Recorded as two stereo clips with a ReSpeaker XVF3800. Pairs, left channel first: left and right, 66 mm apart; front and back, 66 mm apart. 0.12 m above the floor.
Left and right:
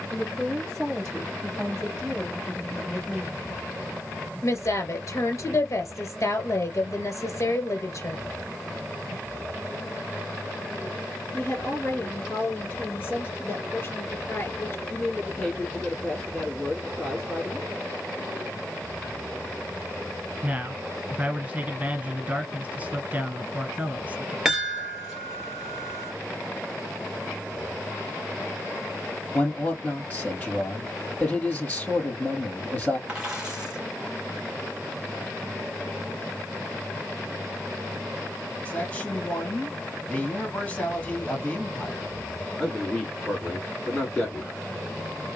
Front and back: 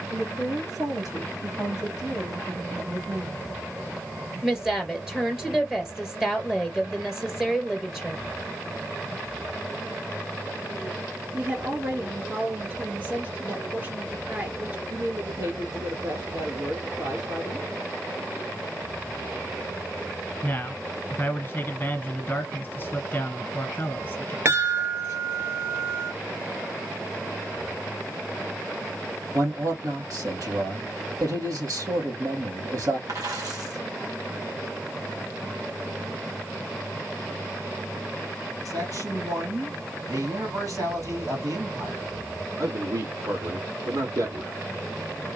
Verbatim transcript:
In the cool solitude he finds it dearer to remain with me. Miss Abbott turned to divest the stout leg of the necessary ligature. We had already been following to an ascent to that portion of the crag which... You mean that the papers are going to press without a word for prize fighting? Now, if I were to take advantage of the darkness to slip down before Shellos. One ought not, said Gerard, that it is a sort of memory, as I... Section one, the universality of the Empire. I've been weak, partly, but not deadly.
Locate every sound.
0.1 s a woman speaking: 170° left, 3.5 m
4.4 s a woman speaking: 100° left, 1.9 m
11.3 s a woman speaking: 130° left, 2 m
14.9 s a man speaking: 165° left, 2.5 m
20.4 s a man speaking: 35° right, 1.3 m
24.4 s a chime: 170° right, 2 m
29.3 s a man speaking: 160° left, 3 m
33.1 s a dropped coin: 170° right, 1.9 m
38.6 s a man speaking: 160° left, 3.5 m
42.6 s a man speaking: 175° left, 3 m